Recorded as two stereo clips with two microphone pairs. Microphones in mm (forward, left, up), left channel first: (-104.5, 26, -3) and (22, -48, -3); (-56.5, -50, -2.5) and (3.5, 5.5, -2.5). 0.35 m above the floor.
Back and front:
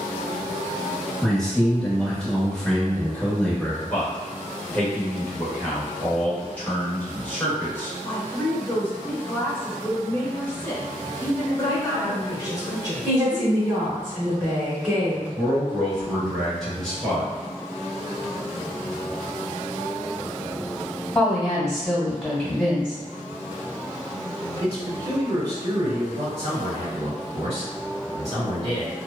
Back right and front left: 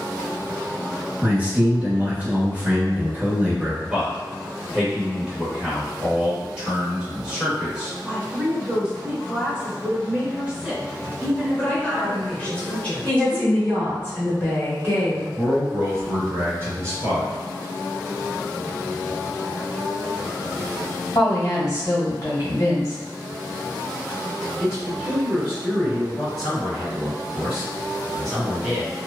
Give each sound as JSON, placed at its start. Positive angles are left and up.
{"t": 1.2, "sound": "a man speaking", "azimuth_deg": 80, "distance_m": 0.8}
{"t": 3.9, "sound": "a man speaking", "azimuth_deg": 105, "distance_m": 0.8}
{"t": 8.0, "sound": "a woman speaking", "azimuth_deg": 105, "distance_m": 0.9}
{"t": 11.6, "sound": "a woman speaking", "azimuth_deg": 180, "distance_m": 0.9}
{"t": 13.1, "sound": "a woman speaking", "azimuth_deg": -115, "distance_m": 1.2}
{"t": 15.4, "sound": "a man speaking", "azimuth_deg": 65, "distance_m": 1.7}
{"t": 21.1, "sound": "a woman speaking", "azimuth_deg": -135, "distance_m": 1.4}
{"t": 24.6, "sound": "a man speaking", "azimuth_deg": -20, "distance_m": 1.3}
{"t": 26.4, "sound": "a man speaking", "azimuth_deg": -50, "distance_m": 1.7}